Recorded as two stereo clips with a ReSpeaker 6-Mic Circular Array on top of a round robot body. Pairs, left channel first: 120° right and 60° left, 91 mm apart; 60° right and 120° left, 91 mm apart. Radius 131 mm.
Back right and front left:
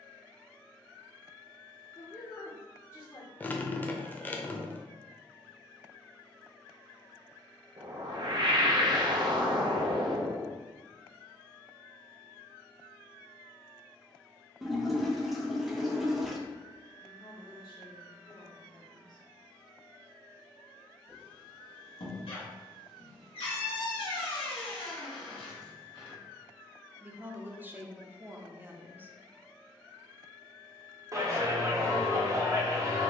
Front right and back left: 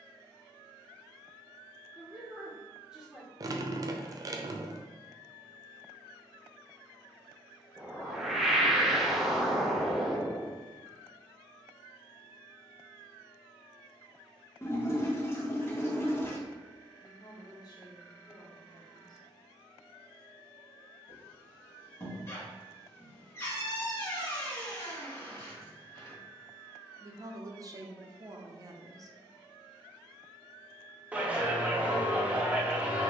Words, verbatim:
The river just like... We've probably illustrated it before, but that is... We've held a little shading before on the others.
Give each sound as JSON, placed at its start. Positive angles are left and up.
{"t": 1.9, "sound": "a woman speaking", "azimuth_deg": -165, "distance_m": 1.8}
{"t": 3.4, "sound": "dripping", "azimuth_deg": 170, "distance_m": 0.6}
{"t": 7.8, "sound": "a whoosh", "azimuth_deg": 35, "distance_m": 1.1}
{"t": 14.6, "sound": "a splash", "azimuth_deg": -25, "distance_m": 1.1}
{"t": 17.0, "sound": "a woman speaking", "azimuth_deg": -95, "distance_m": 1.5}
{"t": 21.1, "sound": "a squeak", "azimuth_deg": -120, "distance_m": 2.0}
{"t": 27.0, "sound": "a woman speaking", "azimuth_deg": 115, "distance_m": 0.9}
{"t": 31.1, "sound": "a clap", "azimuth_deg": 55, "distance_m": 1.4}